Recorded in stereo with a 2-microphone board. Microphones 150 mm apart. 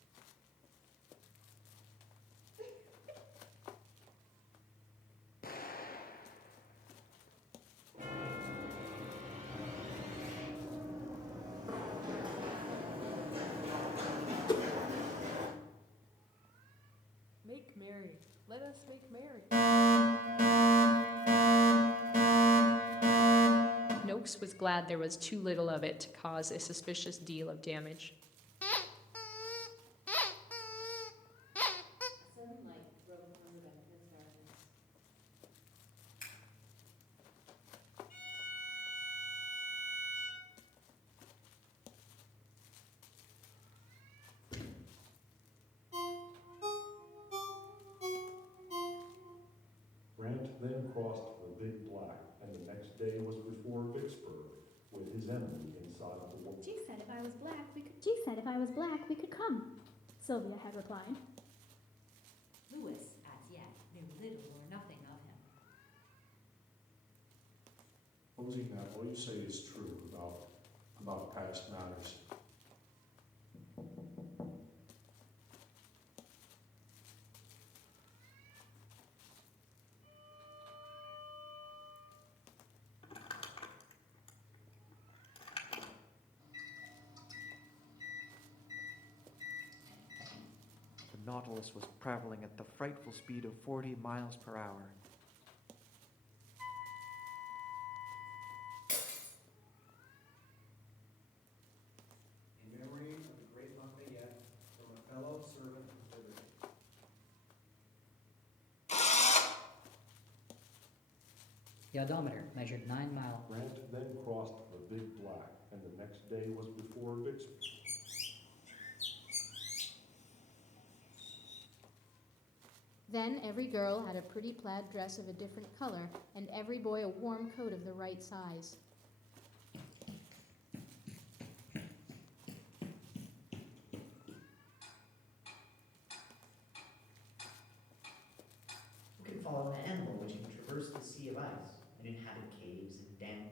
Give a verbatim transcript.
Make merry. Let us make merry. Noakes was glad there was too little of it to cause a suspicious deal of damage. Sunlight broke through the darkness. Grant then crossed the Big Black, and the next day was before Vicksburg, with his enemy inside of the wall. She said if I was black, we could. She said if I was black, we could come. Sylvia had replied. Lewis, as yet, knew little or nothing of him. Supposing that what you say is true about about past matters. The Nautilus was traveling at the frightful speed of forty miles per hour. In memory of the great Lafayette, from a fellow servant of liberty. The odometer measured nine miles. Grant then crossed the Big Black, and the next day was before Vicksburg. Then every girl had a pretty plaid dress of a different color, and every boy a warm coat of the right size. Who can follow an animal which can traverse the sea of ice and inhabit caves and damp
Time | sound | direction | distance
2.6 | laughter | 85° right | 3 m
5.4 | an explosion | 80° left | 1.1 m
7.9 | a chime | 60° right (ahead or behind) | 4 m
9.5 | running footsteps | 10° right (ahead or behind) | 3.5 m
14.5 | a whoosh | 30° left (ahead or behind) | 1.6 m
17.4 | a woman speaking | 30° right (ahead or behind) | 0.9 m
19.5 | a fire alarm | 70° right (ahead or behind) | 4.5 m
24.0 | a woman speaking | centre (ahead or behind) | 0.8 m
28.6 | a squeak | 10° left (ahead or behind) | 0.7 m
32.2 | a woman speaking | 80° right | 5 m
36.2 | scissors | 70° left (ahead or behind) | 7 m
38.1 | a violin | 80° left | 7 m
44.5 | a thud | 30° left (ahead or behind) | 1.8 m
45.9 | a ringtone | 45° right (ahead or behind) | 2.0 m
50.2 | a man speaking | 55° right (ahead or behind) | 5 m
56.6 | a woman speaking | 60° right (ahead or behind) | 1.7 m
58.0 | a woman speaking | 30° left (ahead or behind) | 0.6 m
62.7 | a woman speaking | 75° left (ahead or behind) | 1.9 m
68.4 | a man speaking | 30° right (ahead or behind) | 4 m
73.5 | knocking | 25° left (ahead or behind) | 1.8 m
80.0 | a violin | 55° left (ahead or behind) | 7.5 m
83.0 | crumpling | 40° left (ahead or behind) | 1.5 m
86.4 | a microwave | 25° right (ahead or behind) | 3 m
91.1 | a man speaking | 10° left (ahead or behind) | 0.8 m
96.6 | a flute | centre (ahead or behind) | 2 m
98.9 | breaking glass | 60° left (ahead or behind) | 3 m
102.6 | a man speaking | 85° left | 6.5 m
108.9 | a drill | 50° left (ahead or behind) | 1.1 m
111.9 | a man speaking | 70° left (ahead or behind) | 1.1 m
113.5 | a man speaking | 45° right (ahead or behind) | 2 m
117.6 | a bird | 50° left (ahead or behind) | 0.5 m
123.1 | a woman speaking | 25° left (ahead or behind) | 0.6 m
129.7 | running footsteps | 35° right (ahead or behind) | 2 m
134.8 | ticking | 45° left (ahead or behind) | 5 m
139.2 | a man speaking | 70° left (ahead or behind) | 6.5 m